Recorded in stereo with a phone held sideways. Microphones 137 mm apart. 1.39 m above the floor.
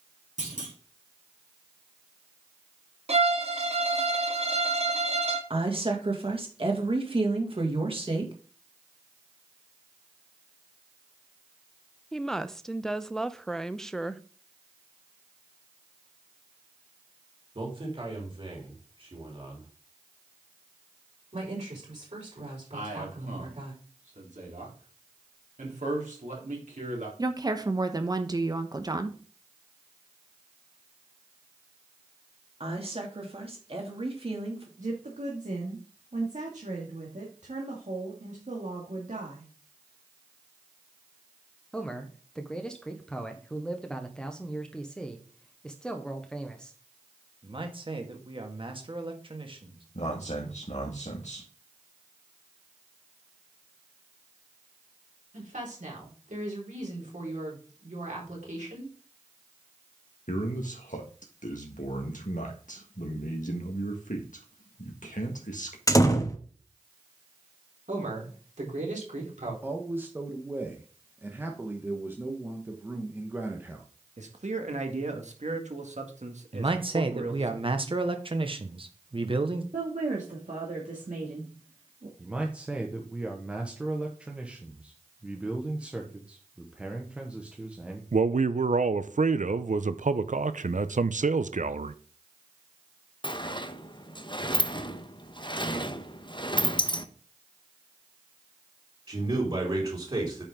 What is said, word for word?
I sacrifice every feeling for your sake. He must and does love her, I am sure. Don't think I am vain, she went on. My interest was first roused by I talk from Morgan, said Zadok. And first, let me cure that. You don't care for more than one, do you, Uncle John? I sacrifice every feeling. For... Dip the goods in. When saturated with it, turn the whole into the logwood dye. Homer, the greatest Greek poet who lived about a thousand years B C, is still world famous. You might say that we are master electronicians. Nonsense, nonsense. Confess now, there is a reason for your your application. Here in this hut that is born tonight, the maiden of your fate. You can't escape. Homer, the greatest Greek poet. All was stowed away, and happily there was no want of room in Granite House. As clear an idea of spiritual substance as... You might say that we are master electronicians, rebuilding... But where is the father of this maiden? You might say that we are master electronicians, rebuilding circuits, repairing transistors, and... What we were all afraid of was a public auction at some sales gallery. She knew by Rachel's face that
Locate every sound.
0.4 s a clunk: 70° right (ahead or behind), 3.5 m
3.1 s a violin: 55° right (ahead or behind), 1.3 m
5.5 s a woman speaking: 45° right (ahead or behind), 2.5 m
12.1 s a woman speaking: 5° left (ahead or behind), 0.6 m
17.6 s a man speaking: 45° right (ahead or behind), 3 m
21.3 s a woman speaking: 65° right (ahead or behind), 4.5 m
22.7 s a man speaking: 80° right, 3.5 m
27.2 s a woman speaking: 30° right (ahead or behind), 0.9 m
32.6 s a woman speaking: 50° right (ahead or behind), 2.5 m
34.8 s a woman speaking: 70° right (ahead or behind), 2 m
41.7 s a man speaking: 5° left (ahead or behind), 1.0 m
47.4 s a man speaking: 45° right (ahead or behind), 1.8 m
50.0 s a man speaking: 60° left (ahead or behind), 1.9 m
55.3 s a woman speaking: 75° right (ahead or behind), 4 m
60.3 s a man speaking: 85° left, 1.5 m
65.9 s a door slam: 25° left (ahead or behind), 1.1 m
67.9 s a man speaking: 70° right (ahead or behind), 4 m
69.6 s a man speaking: 15° right (ahead or behind), 1.2 m
74.2 s a man speaking: 65° right (ahead or behind), 1.6 m
76.5 s a man speaking: 45° right (ahead or behind), 1.2 m
79.7 s a woman speaking: 80° right, 2.5 m
82.2 s a man speaking: 10° right (ahead or behind), 1.2 m
88.1 s a man speaking: 80° right, 0.6 m
93.2 s a sliding door: 35° left (ahead or behind), 0.6 m
99.1 s a man speaking: 45° right (ahead or behind), 3 m